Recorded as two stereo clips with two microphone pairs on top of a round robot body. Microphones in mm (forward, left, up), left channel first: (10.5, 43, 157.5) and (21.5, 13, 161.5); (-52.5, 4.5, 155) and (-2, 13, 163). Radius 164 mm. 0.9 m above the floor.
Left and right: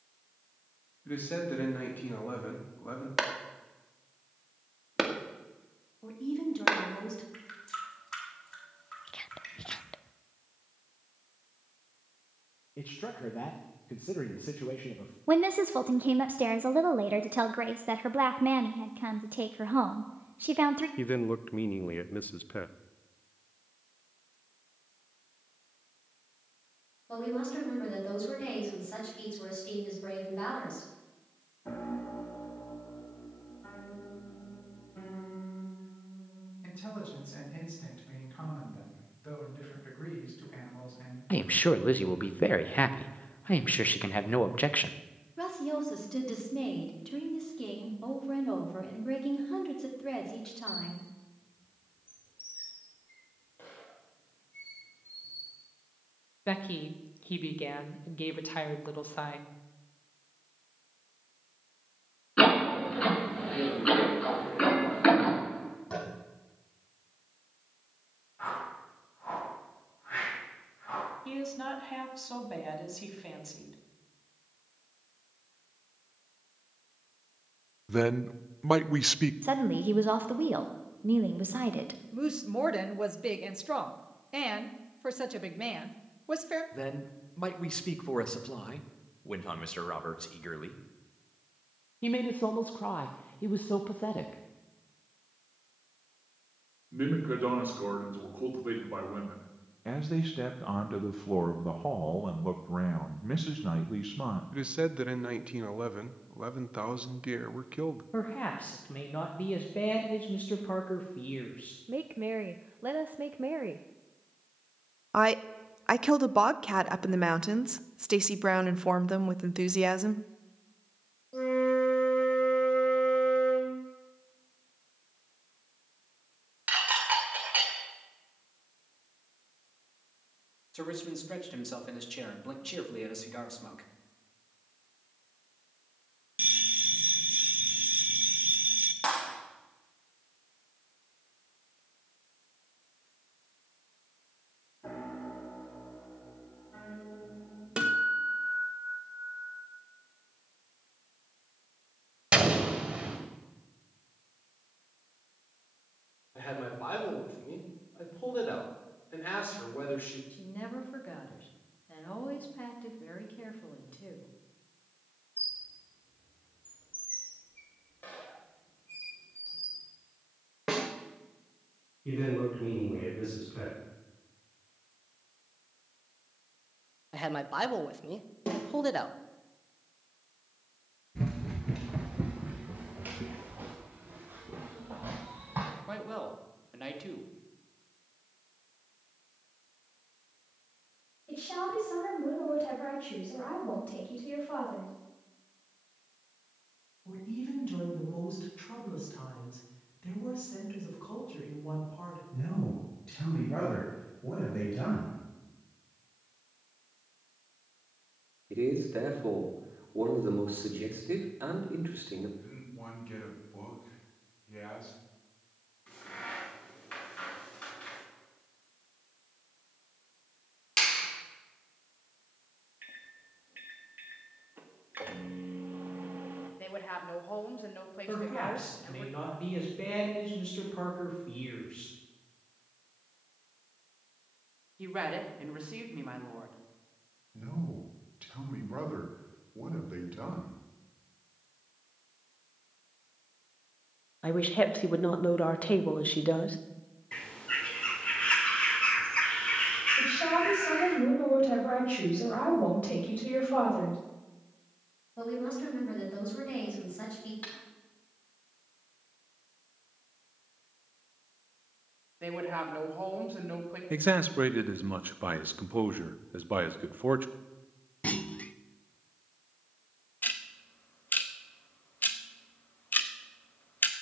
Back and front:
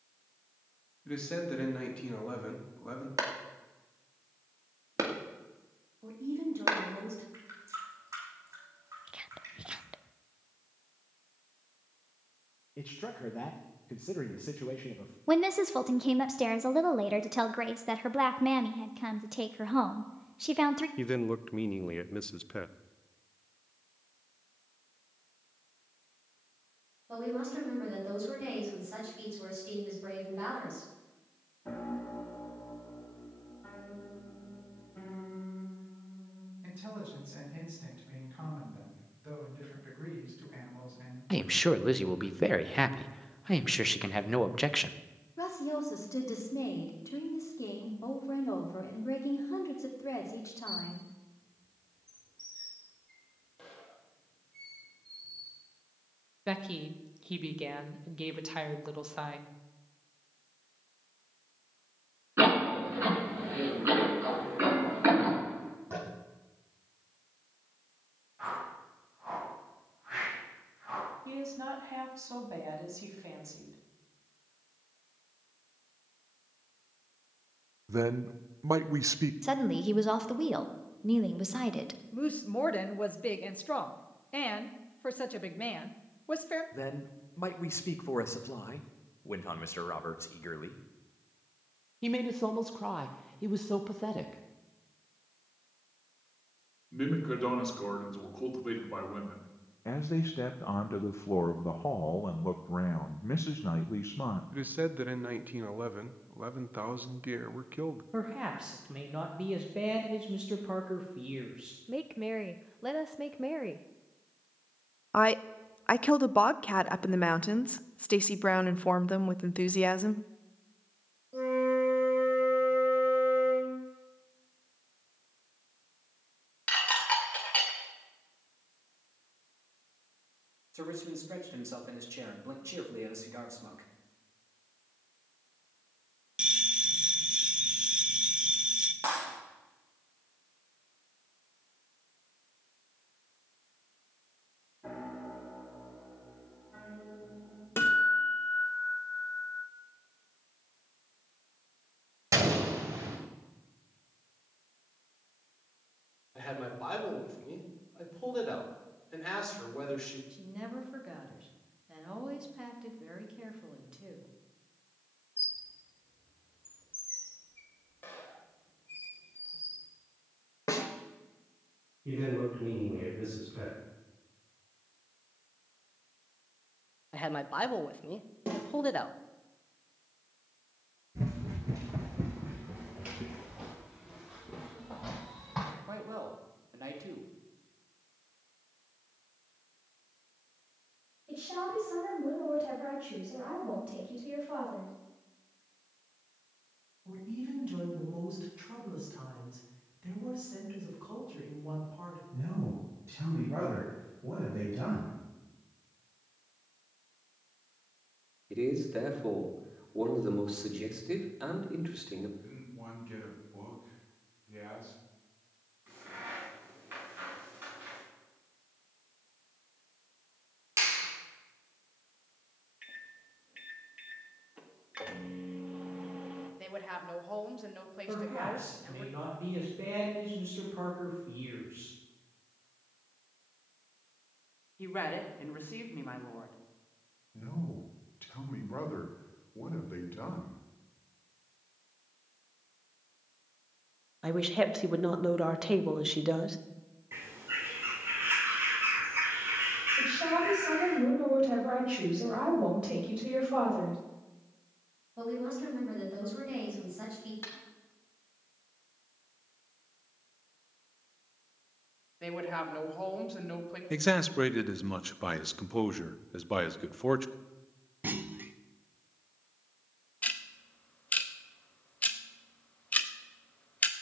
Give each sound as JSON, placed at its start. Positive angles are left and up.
{"t": 1.1, "sound": "a man speaking", "azimuth_deg": 120, "distance_m": 3.0}
{"t": 3.2, "sound": "a clap", "azimuth_deg": 20, "distance_m": 2.0}
{"t": 6.0, "sound": "a woman speaking", "azimuth_deg": 50, "distance_m": 3.5}
{"t": 7.3, "sound": "a running tap", "azimuth_deg": 45, "distance_m": 3.0}
{"t": 9.1, "sound": "whispering", "azimuth_deg": 85, "distance_m": 0.5}
{"t": 12.8, "sound": "a man speaking", "azimuth_deg": 130, "distance_m": 1.1}
{"t": 15.3, "sound": "a woman speaking", "azimuth_deg": -80, "distance_m": 0.6}
{"t": 21.0, "sound": "a man speaking", "azimuth_deg": 120, "distance_m": 0.5}
{"t": 27.1, "sound": "a woman speaking", "azimuth_deg": 65, "distance_m": 8.0}
{"t": 31.6, "sound": "a piano", "azimuth_deg": 130, "distance_m": 1.7}
{"t": 36.6, "sound": "a man speaking", "azimuth_deg": 70, "distance_m": 6.5}
{"t": 41.3, "sound": "a man speaking", "azimuth_deg": 110, "distance_m": 0.9}
{"t": 45.4, "sound": "a woman speaking", "azimuth_deg": -175, "distance_m": 2.5}
{"t": 50.7, "sound": "a squeak", "azimuth_deg": 105, "distance_m": 2.5}
{"t": 56.5, "sound": "a woman speaking", "azimuth_deg": 90, "distance_m": 1.2}
{"t": 62.4, "sound": "a door slam", "azimuth_deg": 50, "distance_m": 7.5}
{"t": 65.9, "sound": "tapping", "azimuth_deg": 55, "distance_m": 8.0}
{"t": 68.4, "sound": "a whoosh", "azimuth_deg": 85, "distance_m": 5.0}
{"t": 71.2, "sound": "a woman speaking", "azimuth_deg": 25, "distance_m": 3.0}
{"t": 77.9, "sound": "a man speaking", "azimuth_deg": 15, "distance_m": 0.6}
{"t": 79.4, "sound": "a woman speaking", "azimuth_deg": -75, "distance_m": 1.1}
{"t": 82.1, "sound": "a woman speaking", "azimuth_deg": -135, "distance_m": 1.0}
{"t": 86.7, "sound": "a man speaking", "azimuth_deg": 170, "distance_m": 1.2}
{"t": 92.0, "sound": "a woman speaking", "azimuth_deg": 115, "distance_m": 0.9}
{"t": 96.9, "sound": "a man speaking", "azimuth_deg": -85, "distance_m": 2.0}
{"t": 99.8, "sound": "a man speaking", "azimuth_deg": -160, "distance_m": 0.7}
{"t": 104.5, "sound": "a man speaking", "azimuth_deg": -30, "distance_m": 0.9}
{"t": 108.1, "sound": "a man speaking", "azimuth_deg": 90, "distance_m": 1.4}
{"t": 111.9, "sound": "a woman speaking", "azimuth_deg": -80, "distance_m": 0.6}
{"t": 115.1, "sound": "a woman speaking", "azimuth_deg": -140, "distance_m": 0.5}
{"t": 121.3, "sound": "a flute", "azimuth_deg": 65, "distance_m": 2.0}
{"t": 126.7, "sound": "dishes clattering", "azimuth_deg": -105, "distance_m": 2.0}
{"t": 130.7, "sound": "a man speaking", "azimuth_deg": 35, "distance_m": 2.5}
{"t": 136.4, "sound": "a bell", "azimuth_deg": -65, "distance_m": 1.0}
{"t": 139.0, "sound": "breaking glass", "azimuth_deg": 60, "distance_m": 3.5}
{"t": 144.8, "sound": "a piano", "azimuth_deg": 100, "distance_m": 3.0}
{"t": 147.8, "sound": "a guitar", "azimuth_deg": -130, "distance_m": 1.6}
{"t": 152.3, "sound": "an explosion", "azimuth_deg": -15, "distance_m": 1.8}
{"t": 156.3, "sound": "a man speaking", "azimuth_deg": 110, "distance_m": 3.5}
{"t": 160.3, "sound": "a woman speaking", "azimuth_deg": 85, "distance_m": 2.5}
{"t": 165.4, "sound": "a squeak", "azimuth_deg": 140, "distance_m": 2.5}
{"t": 170.7, "sound": "a snare drum", "azimuth_deg": -155, "distance_m": 1.4}
{"t": 172.1, "sound": "a man speaking", "azimuth_deg": 50, "distance_m": 6.0}
{"t": 177.1, "sound": "a man speaking", "azimuth_deg": 180, "distance_m": 0.9}
{"t": 178.5, "sound": "a snare drum", "azimuth_deg": 65, "distance_m": 4.5}
{"t": 181.2, "sound": "running footsteps", "azimuth_deg": 30, "distance_m": 1.1}
{"t": 185.9, "sound": "a man speaking", "azimuth_deg": 15, "distance_m": 1.7}
{"t": 191.3, "sound": "a woman speaking", "azimuth_deg": 75, "distance_m": 6.5}
{"t": 197.1, "sound": "a woman speaking", "azimuth_deg": 75, "distance_m": 8.5}
{"t": 202.3, "sound": "a man speaking", "azimuth_deg": 45, "distance_m": 5.5}
{"t": 208.5, "sound": "a man speaking", "azimuth_deg": -70, "distance_m": 1.8}
{"t": 212.4, "sound": "a man speaking", "azimuth_deg": 65, "distance_m": 5.0}
{"t": 215.9, "sound": "a crack", "azimuth_deg": 65, "distance_m": 5.0}
{"t": 220.8, "sound": "a clap", "azimuth_deg": 45, "distance_m": 3.5}
{"t": 222.8, "sound": "a microwave", "azimuth_deg": -65, "distance_m": 1.6}
{"t": 226.6, "sound": "a woman speaking", "azimuth_deg": 95, "distance_m": 1.9}
{"t": 228.1, "sound": "a man speaking", "azimuth_deg": 50, "distance_m": 2.5}
{"t": 234.8, "sound": "a woman speaking", "azimuth_deg": -125, "distance_m": 2.0}
{"t": 237.3, "sound": "a man speaking", "azimuth_deg": -120, "distance_m": 2.0}
{"t": 244.2, "sound": "a woman speaking", "azimuth_deg": 95, "distance_m": 1.4}
{"t": 247.1, "sound": "a bird", "azimuth_deg": 50, "distance_m": 0.8}
{"t": 250.0, "sound": "a woman speaking", "azimuth_deg": 80, "distance_m": 6.5}
{"t": 255.2, "sound": "a woman speaking", "azimuth_deg": 70, "distance_m": 8.0}
{"t": 257.4, "sound": "a snare drum", "azimuth_deg": 150, "distance_m": 3.0}
{"t": 262.2, "sound": "a woman speaking", "azimuth_deg": -90, "distance_m": 2.0}
{"t": 263.9, "sound": "a man speaking", "azimuth_deg": -90, "distance_m": 0.7}
{"t": 268.0, "sound": "a clunk", "azimuth_deg": 65, "distance_m": 0.6}
{"t": 270.2, "sound": "ticking", "azimuth_deg": 130, "distance_m": 0.9}